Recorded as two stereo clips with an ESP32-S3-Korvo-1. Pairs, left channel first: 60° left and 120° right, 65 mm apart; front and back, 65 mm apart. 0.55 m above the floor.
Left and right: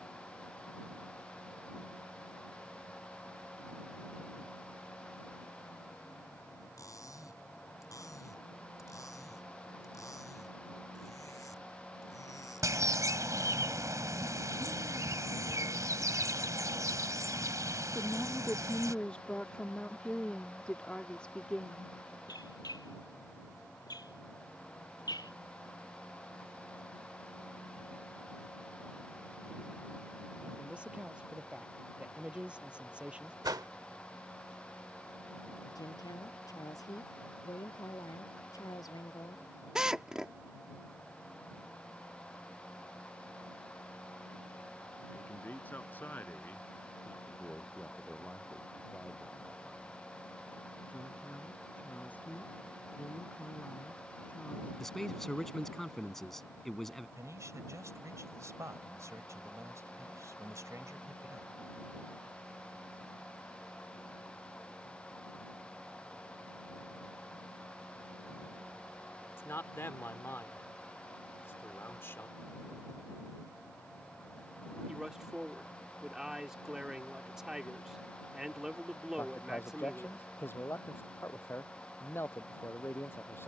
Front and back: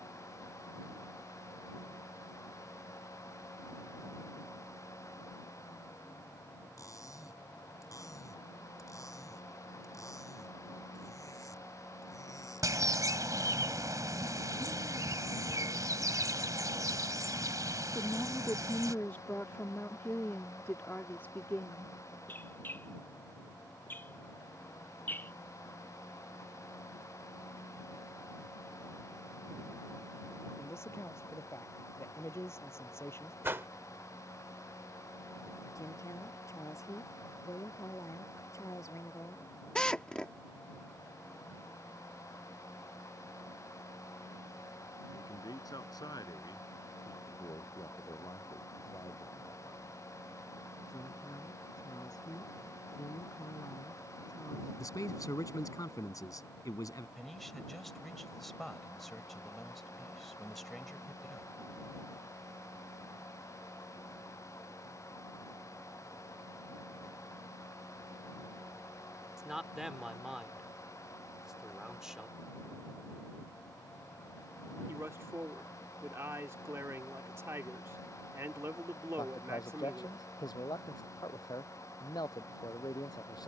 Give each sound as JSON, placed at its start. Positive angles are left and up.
{"t": 6.8, "sound": "cutlery clinking", "azimuth_deg": 30}
{"t": 12.6, "sound": "a bird", "azimuth_deg": -155}
{"t": 17.9, "sound": "a woman speaking", "azimuth_deg": 5}
{"t": 22.3, "sound": "a squeak", "azimuth_deg": 60}
{"t": 30.6, "sound": "a man speaking", "azimuth_deg": -50}
{"t": 33.4, "sound": "a whoosh", "azimuth_deg": -125}
{"t": 35.8, "sound": "a woman speaking", "azimuth_deg": 35}
{"t": 39.8, "sound": "a drill", "azimuth_deg": -60}
{"t": 45.1, "sound": "a man speaking", "azimuth_deg": -5}
{"t": 47.3, "sound": "a man speaking", "azimuth_deg": -25}
{"t": 50.9, "sound": "a woman speaking", "azimuth_deg": -5}
{"t": 54.8, "sound": "a man speaking", "azimuth_deg": -25}
{"t": 57.2, "sound": "a man speaking", "azimuth_deg": -85}
{"t": 69.4, "sound": "a man speaking", "azimuth_deg": 100}
{"t": 74.9, "sound": "a man speaking", "azimuth_deg": 160}
{"t": 79.2, "sound": "a man speaking", "azimuth_deg": 5}